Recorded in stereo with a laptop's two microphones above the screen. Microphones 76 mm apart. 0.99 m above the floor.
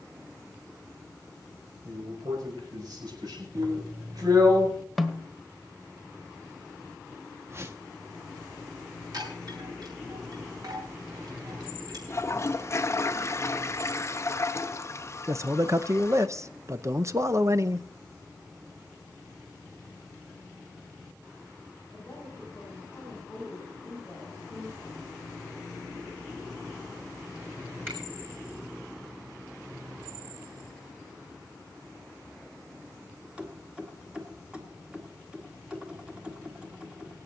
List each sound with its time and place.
1.9 s a man speaking: 60° right (ahead or behind), 5.5 m; by 3.5 s 70° right (ahead or behind), 6.5 m
3.5 s a drill: 60° right (ahead or behind), 3.5 m
5.0 s a snare drum: centre (ahead or behind), 1.5 m
7.5 s a whoosh: 35° right (ahead or behind), 0.9 m
9.1 s a chime: 60° right (ahead or behind), 6 m
12.1 s a toilet flushing: 40° left (ahead or behind), 0.6 m
15.3 s a man speaking: 40° right (ahead or behind), 0.7 m
21.9 s a woman speaking: 20° left (ahead or behind), 8.5 m
27.9 s a finger snap: 30° right (ahead or behind), 5 m
33.4 s keys jangling: 15° right (ahead or behind), 1.4 m